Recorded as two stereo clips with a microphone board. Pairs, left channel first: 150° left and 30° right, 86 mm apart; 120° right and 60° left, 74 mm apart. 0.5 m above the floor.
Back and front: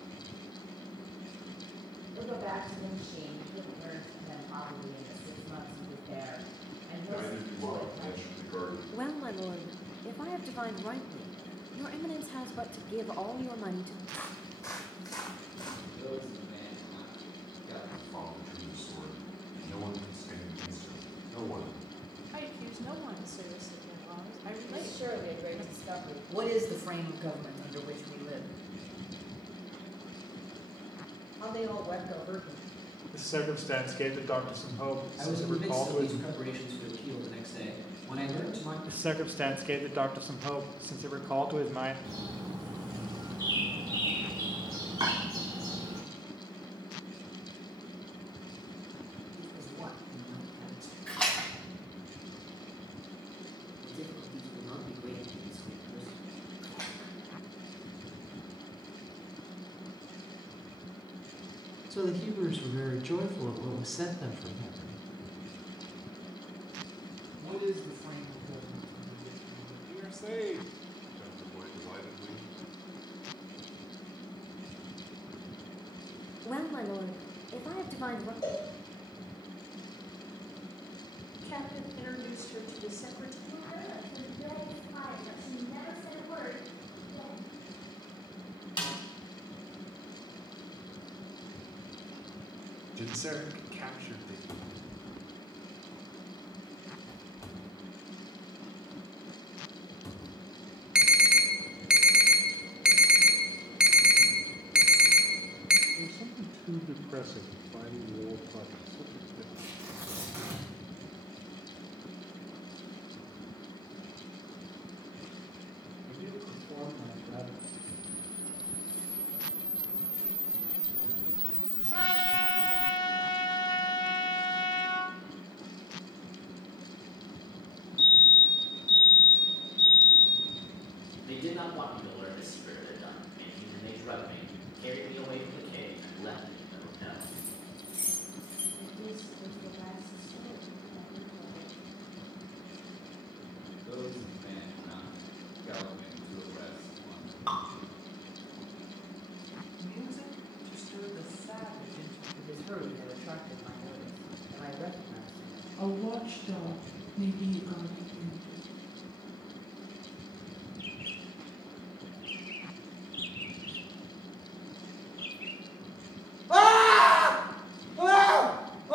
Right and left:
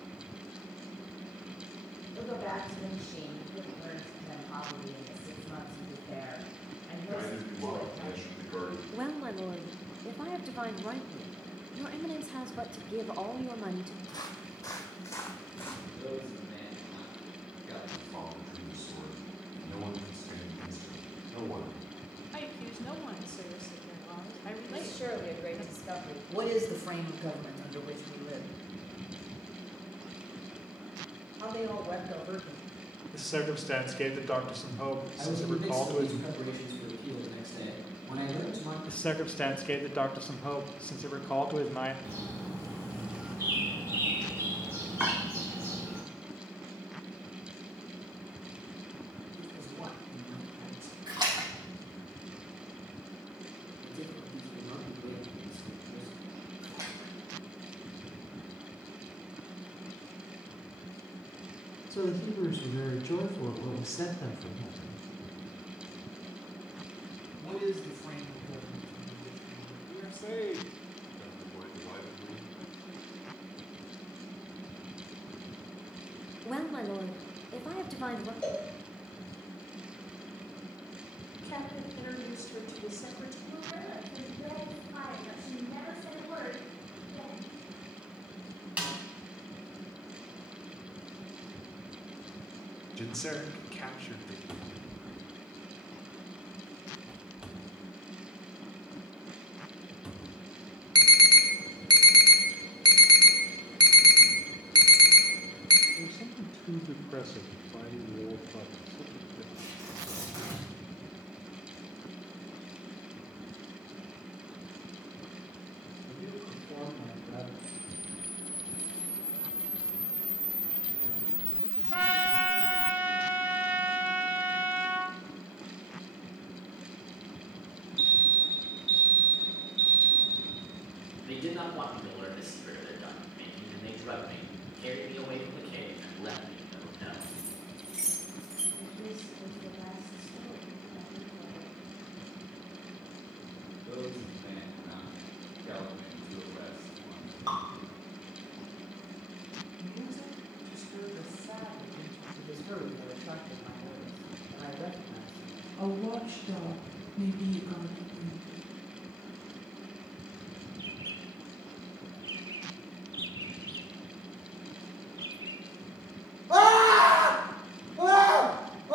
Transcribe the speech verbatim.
We'll go back to the machine, put the urns, and then probably in the six months you get there. And well, my lord, if I have divined rightly, your eminence has but to give all your money to... Those are the man got the father drew the sword. No one can stand against him. No one. I accuse no one, sir, said your laws. I relate. It's surely a great discovery. What is the frame of government under which we live? How they all wept over him. This circumstance gave the doctor some hope, since it recalled to his preparations for appeal the next day. When I learned to mark the circumstance gave the doctor some hope, since it recalled to his mind. So the Hebrews were very joyful at what was sent them from heaven. What is the frame of government? We are saved. Dr. Boyd delightedly. Well, my lord, if I have divined what... Captain introduced her to the secretary. Her was very quiet, but she never said a word. Genseric captured the... There's something too depressing finding the old puppet. Such a thing. Have you performed like that? They did not want me to learn the spirit of done painting, and they drugged me, carried me away from the cave, and left me in the hotel. This was the last story that we told. Those men not galloping to arrest one. Music to stir the savage into it is heard that attracted my notice, and I recognized him. A watchdog may be a guardian.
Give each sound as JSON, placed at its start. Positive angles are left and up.
{"t": 2.1, "sound": "a woman speaking", "azimuth_deg": -50, "distance_m": 2.0}
{"t": 7.1, "sound": "a man speaking", "azimuth_deg": 140, "distance_m": 3.5}
{"t": 8.9, "sound": "a woman speaking", "azimuth_deg": 115, "distance_m": 0.7}
{"t": 14.1, "sound": "footsteps", "azimuth_deg": -140, "distance_m": 1.1}
{"t": 16.0, "sound": "a man speaking", "azimuth_deg": 160, "distance_m": 6.0}
{"t": 17.9, "sound": "a man speaking", "azimuth_deg": 95, "distance_m": 4.5}
{"t": 22.3, "sound": "a woman speaking", "azimuth_deg": -50, "distance_m": 1.1}
{"t": 24.6, "sound": "a woman speaking", "azimuth_deg": -35, "distance_m": 2.0}
{"t": 26.3, "sound": "a man speaking", "azimuth_deg": 15, "distance_m": 1.8}
{"t": 31.4, "sound": "a woman speaking", "azimuth_deg": 110, "distance_m": 2.0}
{"t": 33.1, "sound": "a man speaking", "azimuth_deg": 150, "distance_m": 1.2}
{"t": 35.2, "sound": "a man speaking", "azimuth_deg": 75, "distance_m": 4.5}
{"t": 38.9, "sound": "a man speaking", "azimuth_deg": -70, "distance_m": 0.7}
{"t": 42.0, "sound": "a bird", "azimuth_deg": 5, "distance_m": 4.5}
{"t": 45.0, "sound": "chopping", "azimuth_deg": -15, "distance_m": 3.0}
{"t": 49.4, "sound": "a man speaking", "azimuth_deg": 10, "distance_m": 3.0}
{"t": 51.1, "sound": "a splash", "azimuth_deg": 75, "distance_m": 4.0}
{"t": 53.8, "sound": "a man speaking", "azimuth_deg": 55, "distance_m": 4.0}
{"t": 56.6, "sound": "a splash", "azimuth_deg": 105, "distance_m": 2.5}
{"t": 61.9, "sound": "a woman speaking", "azimuth_deg": -120, "distance_m": 1.5}
{"t": 67.4, "sound": "a man speaking", "azimuth_deg": -30, "distance_m": 3.5}
{"t": 69.9, "sound": "a man speaking", "azimuth_deg": -135, "distance_m": 1.3}
{"t": 76.5, "sound": "a woman speaking", "azimuth_deg": 155, "distance_m": 1.0}
{"t": 78.4, "sound": "a cowbell", "azimuth_deg": 165, "distance_m": 2.5}
{"t": 81.3, "sound": "a woman speaking", "azimuth_deg": -160, "distance_m": 1.6}
{"t": 83.5, "sound": "a woman speaking", "azimuth_deg": 125, "distance_m": 6.5}
{"t": 88.8, "sound": "a snare drum", "azimuth_deg": 130, "distance_m": 2.5}
{"t": 93.0, "sound": "a man speaking", "azimuth_deg": -40, "distance_m": 1.3}
{"t": 94.5, "sound": "a cupboard door", "azimuth_deg": 130, "distance_m": 0.5}
{"t": 101.0, "sound": "an alarm", "azimuth_deg": 50, "distance_m": 0.9}
{"t": 106.0, "sound": "a man speaking", "azimuth_deg": -55, "distance_m": 0.7}
{"t": 109.5, "sound": "tearing paper", "azimuth_deg": 25, "distance_m": 5.0}
{"t": 116.1, "sound": "a man speaking", "azimuth_deg": -25, "distance_m": 6.0}
{"t": 117.6, "sound": "a camera shutter", "azimuth_deg": -130, "distance_m": 0.6}
{"t": 121.9, "sound": "a trumpet", "azimuth_deg": 125, "distance_m": 0.6}
{"t": 128.0, "sound": "a fire alarm", "azimuth_deg": 170, "distance_m": 2.0}
{"t": 131.2, "sound": "a man speaking", "azimuth_deg": 140, "distance_m": 5.0}
{"t": 137.2, "sound": "keys jangling", "azimuth_deg": -20, "distance_m": 6.5}
{"t": 138.8, "sound": "a woman speaking", "azimuth_deg": 135, "distance_m": 2.5}
{"t": 143.9, "sound": "a man speaking", "azimuth_deg": 110, "distance_m": 5.0}
{"t": 147.5, "sound": "dripping", "azimuth_deg": 45, "distance_m": 3.0}
{"t": 149.8, "sound": "a woman speaking", "azimuth_deg": 95, "distance_m": 2.5}
{"t": 152.4, "sound": "a man speaking", "azimuth_deg": 30, "distance_m": 3.0}
{"t": 155.8, "sound": "a woman speaking", "azimuth_deg": 110, "distance_m": 3.5}
{"t": 160.8, "sound": "a bird", "azimuth_deg": 90, "distance_m": 0.5}
{"t": 166.5, "sound": "a scream", "azimuth_deg": 75, "distance_m": 2.0}